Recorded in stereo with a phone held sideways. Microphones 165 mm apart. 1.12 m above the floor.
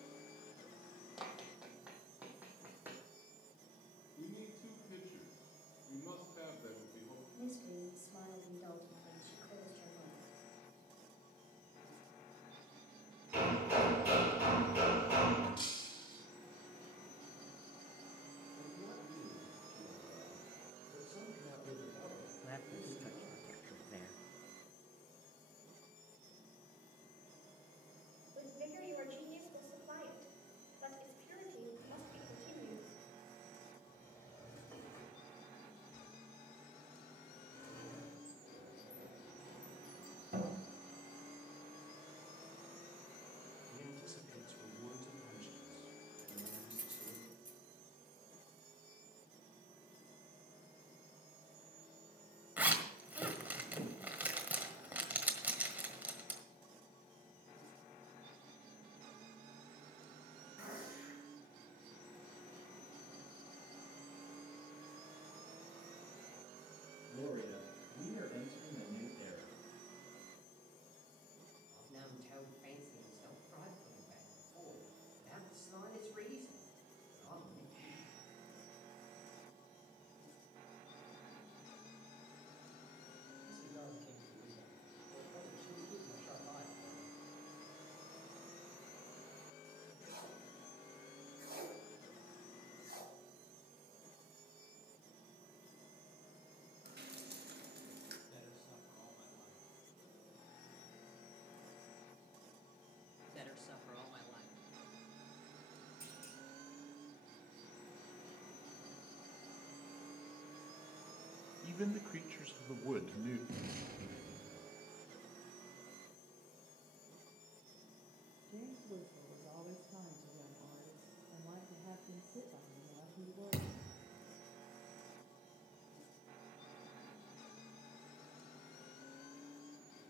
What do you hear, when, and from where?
1.2 s running footsteps: centre (ahead or behind), 2.5 m; by 3.0 s 15° right (ahead or behind), 3.5 m
4.2 s a man speaking: 20° left (ahead or behind), 2 m
7.3 s a woman speaking: 15° left (ahead or behind), 4.5 m
13.3 s hammering: 10° right (ahead or behind), 8 m
15.6 s breaking glass: 30° left (ahead or behind), 2 m
18.6 s a man speaking: 15° right (ahead or behind), 5 m
22.4 s a man speaking: 10° left (ahead or behind), 0.8 m
28.4 s a woman speaking: 55° right (ahead or behind), 4 m
31.8 s a drawer: 15° left (ahead or behind), 3.5 m
38.2 s a sliding door: 70° right (ahead or behind), 3.5 m
43.7 s a man speaking: 5° right (ahead or behind), 3 m
46.2 s keys jangling: 55° right (ahead or behind), 1.7 m
52.6 s a zipper: 10° right (ahead or behind), 1.5 m
60.6 s a gunshot: 10° right (ahead or behind), 7 m
67.1 s a man speaking: 25° left (ahead or behind), 7.5 m
71.7 s a man speaking: centre (ahead or behind), 6.5 m
77.7 s whispering: 5° right (ahead or behind), 5.5 m
83.5 s a man speaking: centre (ahead or behind), 6.5 m
90.0 s tape being pulled: 80° right, 3.5 m
96.8 s dripping: 90° right, 1.4 m
98.3 s a man speaking: 25° left (ahead or behind), 8.5 m
103.3 s a man speaking: centre (ahead or behind), 2 m
106.0 s a clunk: 70° right (ahead or behind), 4 m
111.6 s a man speaking: 10° right (ahead or behind), 1.1 m
113.5 s an explosion: 60° right (ahead or behind), 1.0 m
118.5 s a woman speaking: 35° right (ahead or behind), 1.2 m
123.5 s a thud: 60° right (ahead or behind), 2.0 m